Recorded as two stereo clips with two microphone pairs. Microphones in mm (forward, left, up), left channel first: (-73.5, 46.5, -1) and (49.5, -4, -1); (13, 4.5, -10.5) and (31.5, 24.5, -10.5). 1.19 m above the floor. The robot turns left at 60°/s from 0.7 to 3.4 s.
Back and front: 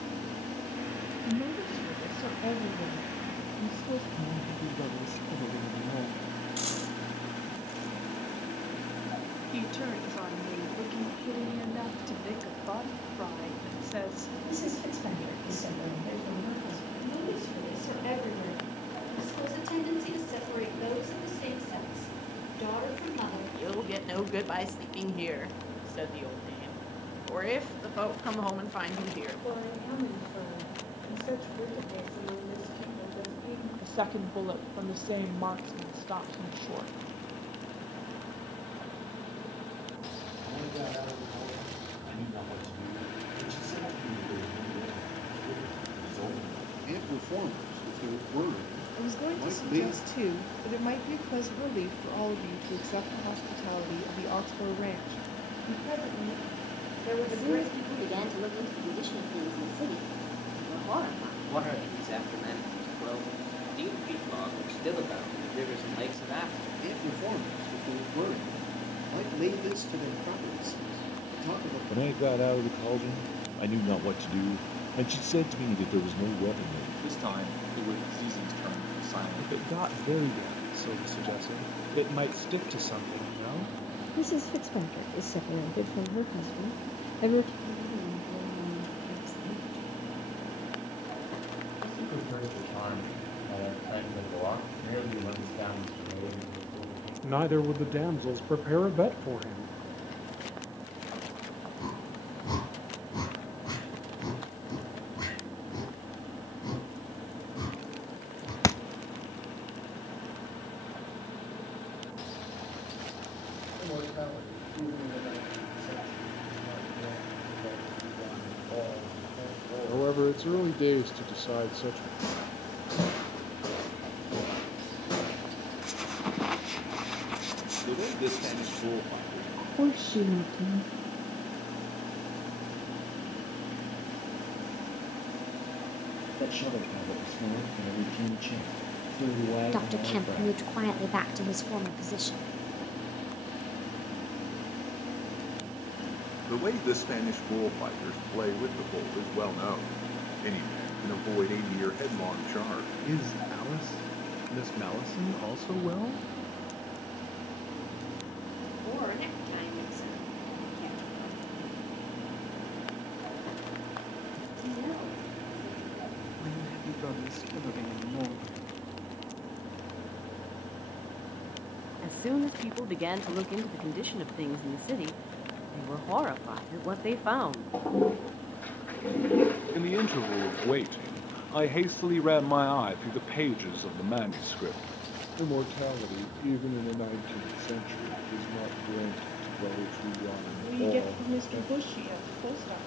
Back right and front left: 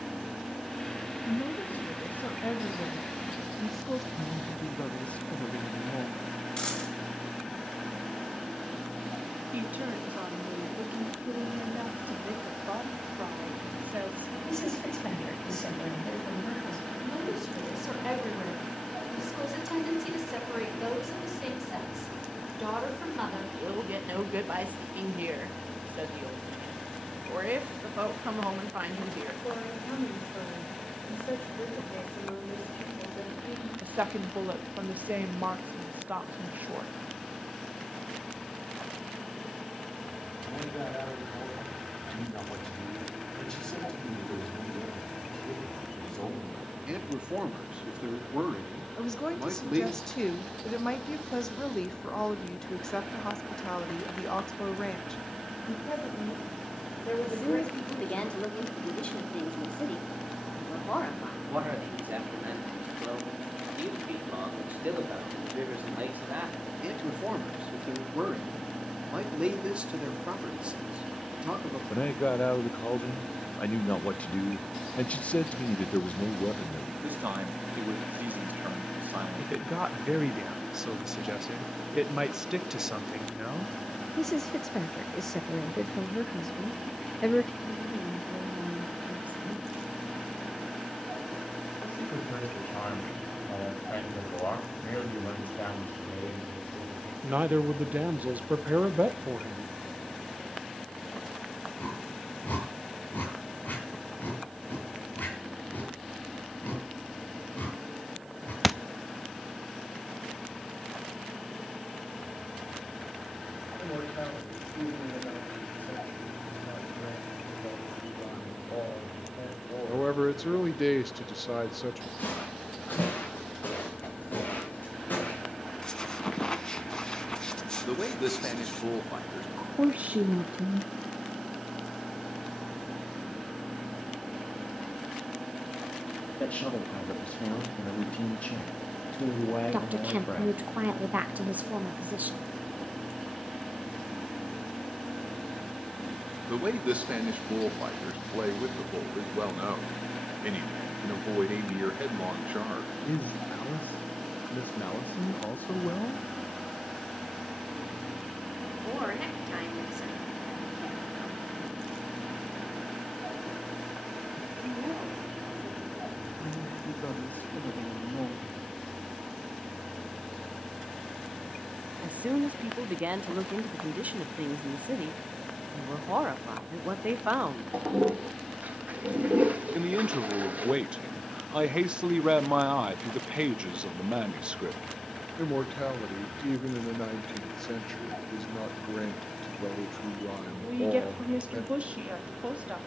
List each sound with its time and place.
1.2 s a woman speaking: 90° right, 2.0 m; by 4.0 s 140° left, 2.0 m
4.2 s a man speaking: 170° right, 0.7 m
6.6 s a dropped coin: 70° right, 6 m
9.5 s a woman speaking: 65° left, 2.5 m
14.4 s a woman speaking: 70° right, 6 m
17.0 s a woman speaking: 130° left, 5.5 m
23.5 s a man speaking: 70° left, 1.8 m
29.4 s a woman speaking: 145° right, 6 m
33.8 s a woman speaking: 30° left, 1.6 m
40.5 s a man speaking: 70° right, 6 m
46.9 s a man speaking: 5° right, 1.9 m
49.0 s a woman speaking: 160° left, 1.5 m
55.9 s a woman speaking: 140° right, 4.5 m
57.2 s a woman speaking: 80° right, 3 m
61.5 s a man speaking: 70° left, 3.5 m
66.8 s a man speaking: 5° right, 2 m
71.9 s a man speaking: 175° right, 0.6 m
77.0 s a man speaking: 40° left, 1.9 m
79.4 s a man speaking: 15° right, 0.7 m
84.2 s a woman speaking: 150° left, 0.5 m
87.6 s a woman speaking: 20° left, 2.5 m
91.8 s a man speaking: 155° right, 5.5 m
97.2 s a man speaking: 50° left, 1.0 m
101.8 s a whoosh: 140° right, 6.5 m
108.6 s a thud: 125° left, 0.5 m
113.8 s a man speaking: 140° right, 6.5 m
119.9 s a man speaking: 135° left, 0.7 m
122.2 s footsteps: 140° right, 5.5 m; by 125.7 s 150° right, 4 m
125.8 s a squeak: 105° right, 1.1 m
127.9 s a man speaking: 40° right, 1.4 m
129.6 s a woman speaking: 30° left, 0.8 m
136.4 s a man speaking: 175° right, 1.5 m
139.7 s a woman speaking: 70° left, 1.5 m
146.5 s a man speaking: 85° left, 1.4 m
153.1 s a man speaking: 125° right, 0.6 m
158.8 s a woman speaking: 115° left, 3 m
164.5 s a woman speaking: 15° left, 2.5 m
166.4 s a man speaking: 115° right, 2 m
172.0 s a woman speaking: 55° left, 0.8 m
177.7 s a toilet flushing: 80° left, 1.3 m
179.7 s a man speaking: 85° left, 0.5 m
185.4 s a man speaking: 150° left, 0.9 m
190.6 s a woman speaking: straight ahead, 2 m